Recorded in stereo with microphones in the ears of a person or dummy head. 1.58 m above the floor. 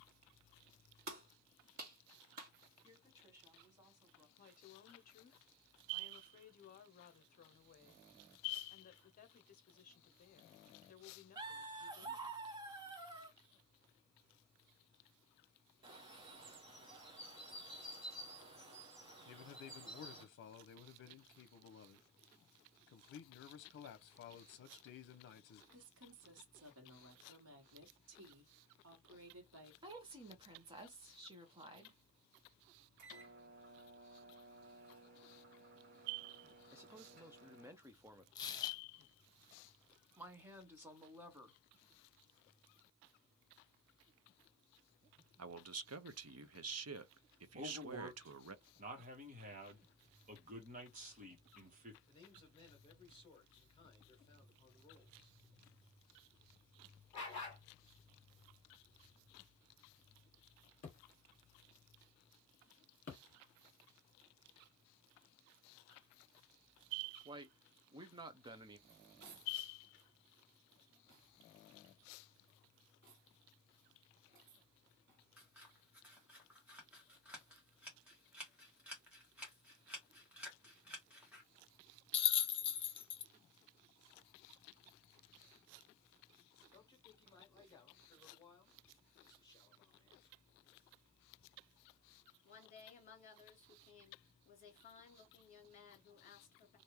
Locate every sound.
1.1 s a clap: 50° right (ahead or behind), 1.1 m
2.8 s a woman speaking: 20° right (ahead or behind), 2 m
4.4 s a woman speaking: 40° left (ahead or behind), 0.8 m
11.3 s laughter: 25° right (ahead or behind), 0.6 m
15.8 s a bird: 25° right (ahead or behind), 0.6 m
19.2 s a man speaking: 60° left (ahead or behind), 0.6 m
25.7 s a woman speaking: 80° right, 1.4 m
29.8 s a woman speaking: 30° right (ahead or behind), 1.0 m
33.0 s a microwave: 50° right (ahead or behind), 0.9 m
36.7 s a man speaking: 20° right (ahead or behind), 0.5 m
38.4 s tearing paper: 25° left (ahead or behind), 0.6 m
40.2 s a woman speaking: 10° right (ahead or behind), 1.0 m
45.4 s a man speaking: 80° right, 0.6 m
47.5 s a man speaking: 45° right (ahead or behind), 1.3 m
52.1 s a man speaking: 25° left (ahead or behind), 1.8 m
57.1 s a dog barking: 20° left (ahead or behind), 1.6 m
60.8 s hammering: 40° left (ahead or behind), 1.3 m
67.2 s a man speaking: 25° right (ahead or behind), 0.5 m
68.9 s cutlery clinking: 60° right (ahead or behind), 1.7 m
75.4 s scissors: 10° right (ahead or behind), 1.4 m
82.1 s a bell: 35° left (ahead or behind), 0.5 m
86.7 s a man speaking: 15° left (ahead or behind), 1.5 m
92.5 s a woman speaking: 40° left (ahead or behind), 1.7 m